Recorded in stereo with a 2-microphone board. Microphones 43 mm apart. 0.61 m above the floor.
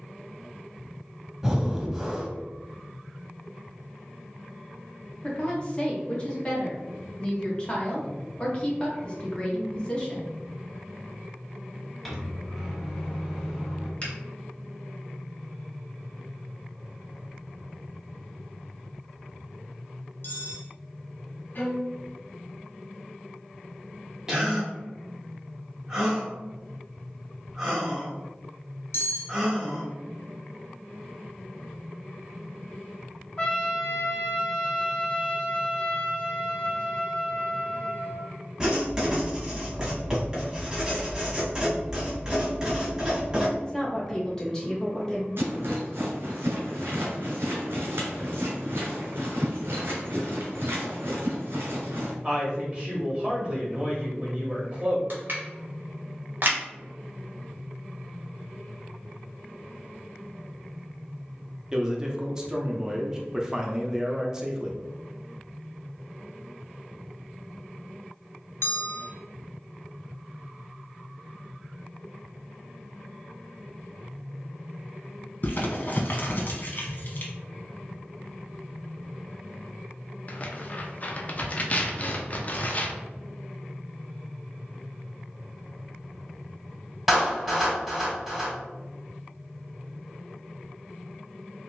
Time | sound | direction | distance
1.4 | breathing | 10° right (ahead or behind) | 0.6 m
5.2 | a woman speaking | 25° left (ahead or behind) | 1.1 m
12.1 | a microwave | centre (ahead or behind) | 0.8 m
14.0 | a finger snap | 30° left (ahead or behind) | 1.4 m
20.2 | cutlery clinking | 55° left (ahead or behind) | 0.7 m
21.6 | a violin | 45° left (ahead or behind) | 0.7 m
24.3 | a gasp | 15° right (ahead or behind) | 1.2 m
28.9 | cutlery clinking | 70° left (ahead or behind) | 0.6 m
33.4 | a trumpet | 25° left (ahead or behind) | 0.7 m
38.6 | writing | 15° right (ahead or behind) | 1.3 m
43.6 | a woman speaking | 15° left (ahead or behind) | 1.0 m
45.4 | a rattle | 70° right (ahead or behind) | 1.6 m
52.2 | a woman speaking | 20° right (ahead or behind) | 0.9 m
55.1 | crushing | 50° right (ahead or behind) | 1.2 m
61.7 | a man speaking | 15° right (ahead or behind) | 0.6 m
68.6 | a bell | 65° left (ahead or behind) | 0.6 m
75.4 | crumpling | 50° left (ahead or behind) | 0.7 m
80.3 | tearing paper | 35° left (ahead or behind) | 0.5 m
87.1 | a clap | centre (ahead or behind) | 2.0 m